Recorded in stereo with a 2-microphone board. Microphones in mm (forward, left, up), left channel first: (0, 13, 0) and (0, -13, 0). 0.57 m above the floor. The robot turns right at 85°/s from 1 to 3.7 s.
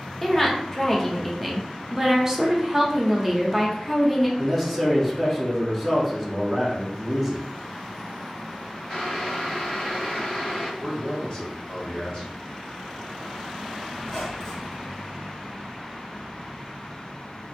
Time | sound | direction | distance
0.2 | a woman speaking | 10° left (ahead or behind) | 0.6 m
4.4 | a man speaking | 5° left (ahead or behind) | 0.9 m
8.9 | boiling | 50° left (ahead or behind) | 1.6 m
10.8 | a man speaking | 40° left (ahead or behind) | 1.2 m
14.0 | a squeak | 25° left (ahead or behind) | 1.3 m